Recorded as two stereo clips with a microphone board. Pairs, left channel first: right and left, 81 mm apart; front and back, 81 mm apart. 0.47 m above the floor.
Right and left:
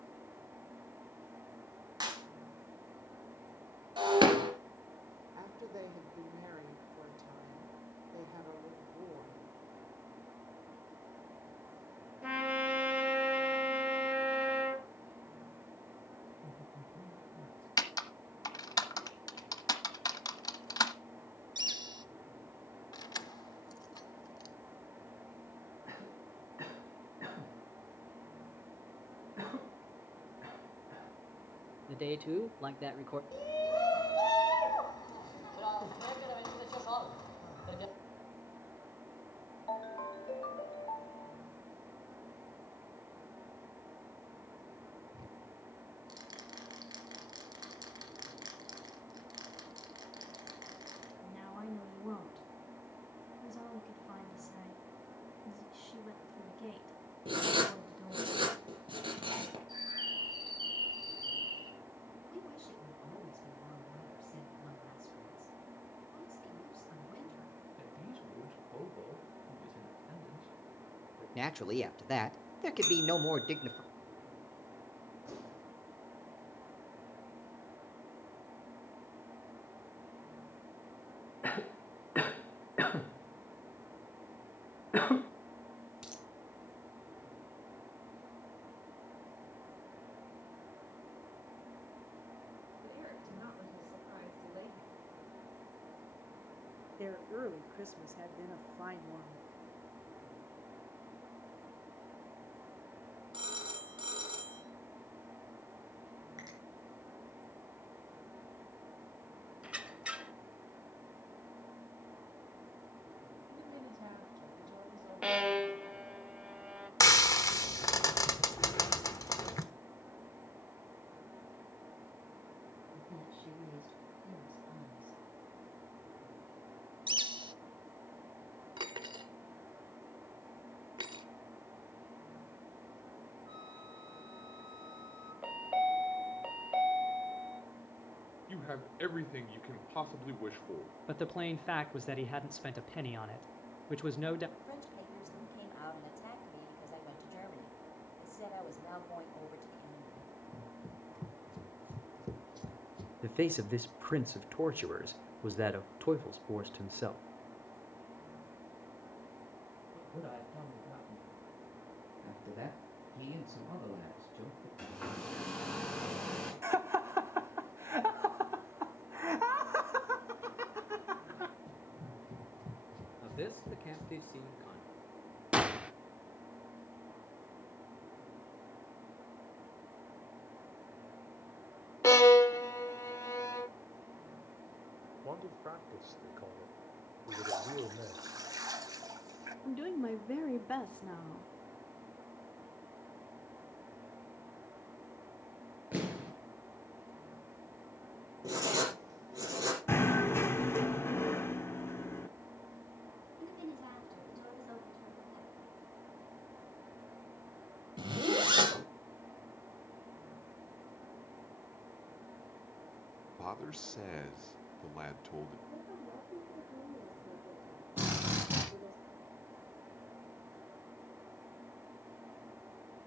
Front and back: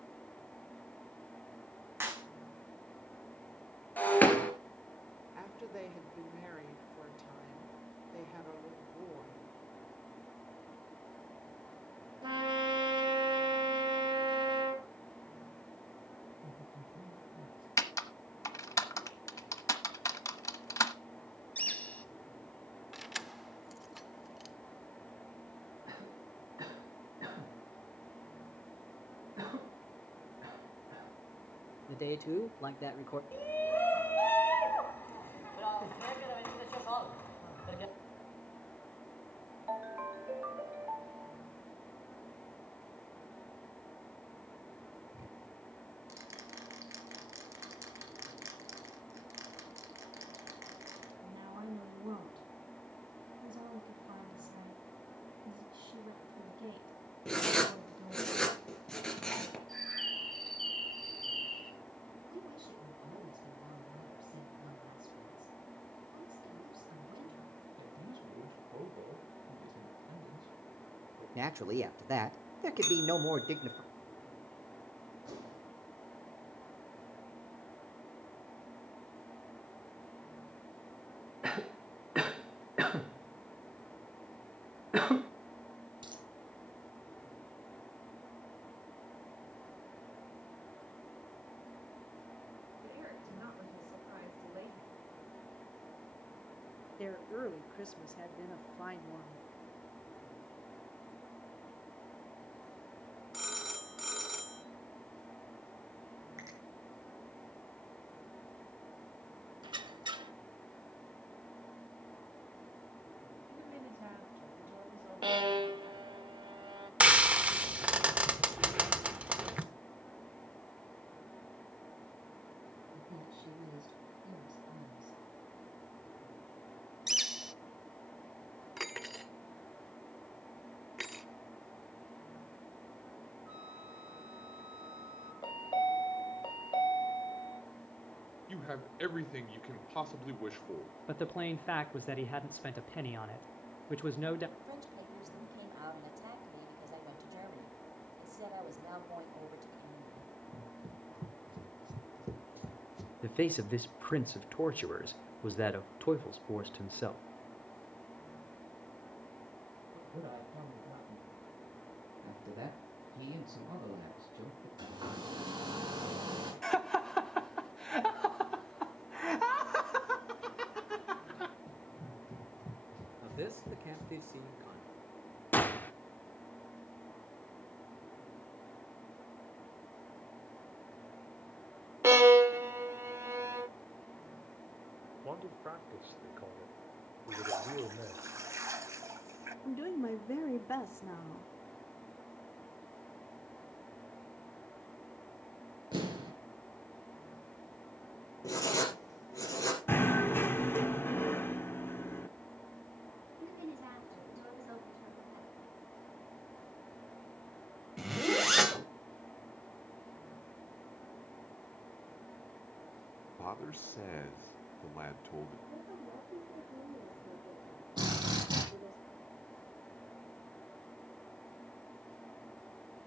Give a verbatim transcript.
After they had been married for a time, they had a little boy. The day two, like that record. Naturally, after that, there could be no more dignified. Their early Christmas had been a fine one. You have everything you can possibly wish for. But the plain fact was that he hadn't spent a penny on it, which was no doubt. The French papers then came out and attacked me because I went to Germany. They said I was now going over to the enemy. The face of this prince of torturers was that of Teufelsborst himself. What would I have done without you? After that, me and some other lads jumped the... Of this, the captive seemed conscious. Want of practice, they call it. We were a real mess. I'm doing my very best now. Father says, the lad told it. What a lovely little home is, my daughter.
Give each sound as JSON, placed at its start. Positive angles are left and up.
{"t": 2.0, "sound": "a clap", "azimuth_deg": 120, "distance_m": 3.5}
{"t": 4.0, "sound": "breaking glass", "azimuth_deg": 70, "distance_m": 2.5}
{"t": 5.3, "sound": "a woman speaking", "azimuth_deg": 95, "distance_m": 1.8}
{"t": 12.2, "sound": "a trumpet", "azimuth_deg": 165, "distance_m": 2.5}
{"t": 16.4, "sound": "a man speaking", "azimuth_deg": -170, "distance_m": 7.0}
{"t": 17.8, "sound": "typing on a keyboard", "azimuth_deg": -50, "distance_m": 1.0}
{"t": 21.6, "sound": "a bird", "azimuth_deg": 70, "distance_m": 0.6}
{"t": 22.9, "sound": "keys jangling", "azimuth_deg": -95, "distance_m": 0.6}
{"t": 25.9, "sound": "a cough", "azimuth_deg": 145, "distance_m": 4.0}
{"t": 31.9, "sound": "a man speaking", "azimuth_deg": 30, "distance_m": 0.8}
{"t": 33.3, "sound": "a shout", "azimuth_deg": -60, "distance_m": 1.7}
{"t": 39.7, "sound": "a ringtone", "azimuth_deg": -115, "distance_m": 0.9}
{"t": 45.1, "sound": "ticking", "azimuth_deg": 130, "distance_m": 2.5}
{"t": 51.2, "sound": "a woman speaking", "azimuth_deg": 180, "distance_m": 4.0}
{"t": 57.2, "sound": "writing", "azimuth_deg": 80, "distance_m": 3.0}
{"t": 59.7, "sound": "a bird", "azimuth_deg": 85, "distance_m": 2.5}
{"t": 62.3, "sound": "a woman speaking", "azimuth_deg": -165, "distance_m": 6.0}
{"t": 67.8, "sound": "a man speaking", "azimuth_deg": 165, "distance_m": 4.0}
{"t": 71.3, "sound": "a man speaking", "azimuth_deg": -175, "distance_m": 0.8}
{"t": 72.8, "sound": "a bell", "azimuth_deg": 45, "distance_m": 1.8}
{"t": 75.2, "sound": "an explosion", "azimuth_deg": 150, "distance_m": 8.0}
{"t": 81.4, "sound": "a cough", "azimuth_deg": -120, "distance_m": 0.7}
{"t": 86.0, "sound": "a dropped coin", "azimuth_deg": 170, "distance_m": 1.5}
{"t": 92.8, "sound": "a woman speaking", "azimuth_deg": 130, "distance_m": 6.0}
{"t": 97.0, "sound": "a woman speaking", "azimuth_deg": 65, "distance_m": 0.9}
{"t": 103.3, "sound": "a phone ringing", "azimuth_deg": 90, "distance_m": 2.0}
{"t": 106.4, "sound": "a finger snap", "azimuth_deg": 130, "distance_m": 5.0}
{"t": 109.6, "sound": "a squeak", "azimuth_deg": 165, "distance_m": 0.7}
{"t": 113.5, "sound": "a woman speaking", "azimuth_deg": 120, "distance_m": 3.5}
{"t": 115.2, "sound": "a violin", "azimuth_deg": 170, "distance_m": 0.9}
{"t": 117.0, "sound": "frying", "azimuth_deg": -115, "distance_m": 1.2}
{"t": 122.9, "sound": "a woman speaking", "azimuth_deg": 160, "distance_m": 4.5}
{"t": 127.1, "sound": "a bird", "azimuth_deg": 95, "distance_m": 0.6}
{"t": 128.8, "sound": "cutlery clinking", "azimuth_deg": 90, "distance_m": 0.7}
{"t": 133.5, "sound": "a flute", "azimuth_deg": 115, "distance_m": 6.0}
{"t": 135.4, "sound": "a chime", "azimuth_deg": 20, "distance_m": 1.9}
{"t": 138.5, "sound": "a man speaking", "azimuth_deg": -65, "distance_m": 1.2}
{"t": 141.1, "sound": "a man speaking", "azimuth_deg": -30, "distance_m": 0.8}
{"t": 144.6, "sound": "a woman speaking", "azimuth_deg": -145, "distance_m": 2.0}
{"t": 150.2, "sound": "running footsteps", "azimuth_deg": -160, "distance_m": 3.5}
{"t": 153.2, "sound": "a man speaking", "azimuth_deg": 50, "distance_m": 0.9}
{"t": 159.9, "sound": "a man speaking", "azimuth_deg": 170, "distance_m": 3.5}
{"t": 162.2, "sound": "a man speaking", "azimuth_deg": 145, "distance_m": 8.0}
{"t": 164.8, "sound": "a hair dryer", "azimuth_deg": -165, "distance_m": 5.0}
{"t": 166.6, "sound": "laughter", "azimuth_deg": 80, "distance_m": 0.8}
{"t": 171.7, "sound": "running footsteps", "azimuth_deg": 90, "distance_m": 6.0}
{"t": 173.2, "sound": "a man speaking", "azimuth_deg": -145, "distance_m": 1.5}
{"t": 175.5, "sound": "a gunshot", "azimuth_deg": 35, "distance_m": 0.6}
{"t": 182.0, "sound": "a violin", "azimuth_deg": -130, "distance_m": 0.9}
{"t": 185.2, "sound": "a man speaking", "azimuth_deg": 120, "distance_m": 1.0}
{"t": 187.3, "sound": "a splash", "azimuth_deg": 130, "distance_m": 0.5}
{"t": 189.7, "sound": "a woman speaking", "azimuth_deg": -25, "distance_m": 0.8}
{"t": 195.9, "sound": "an explosion", "azimuth_deg": 160, "distance_m": 4.5}
{"t": 198.4, "sound": "writing", "azimuth_deg": 45, "distance_m": 3.5}
{"t": 199.9, "sound": "knocking", "azimuth_deg": -45, "distance_m": 0.6}
{"t": 203.4, "sound": "a woman speaking", "azimuth_deg": 125, "distance_m": 6.0}
{"t": 208.0, "sound": "a zipper", "azimuth_deg": 95, "distance_m": 1.7}
{"t": 213.4, "sound": "a man speaking", "azimuth_deg": -15, "distance_m": 0.7}
{"t": 215.7, "sound": "a woman speaking", "azimuth_deg": 140, "distance_m": 8.0}
{"t": 218.0, "sound": "a drill", "azimuth_deg": 155, "distance_m": 7.5}